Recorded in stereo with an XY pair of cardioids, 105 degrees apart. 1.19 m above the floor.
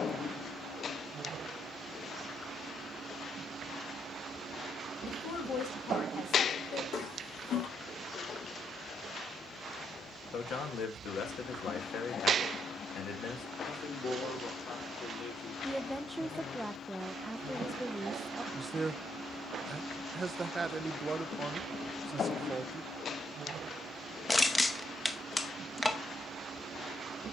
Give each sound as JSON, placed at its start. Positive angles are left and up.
{"t": 5.1, "sound": "a woman speaking", "azimuth_deg": 60, "distance_m": 1.7}
{"t": 6.9, "sound": "a toilet flushing", "azimuth_deg": 70, "distance_m": 2.0}
{"t": 10.3, "sound": "a man speaking", "azimuth_deg": 70, "distance_m": 1.6}
{"t": 13.6, "sound": "a man speaking", "azimuth_deg": 60, "distance_m": 3.0}
{"t": 15.6, "sound": "a woman speaking", "azimuth_deg": -5, "distance_m": 0.5}
{"t": 18.5, "sound": "a man speaking", "azimuth_deg": -30, "distance_m": 0.5}
{"t": 24.3, "sound": "crushing", "azimuth_deg": 20, "distance_m": 0.9}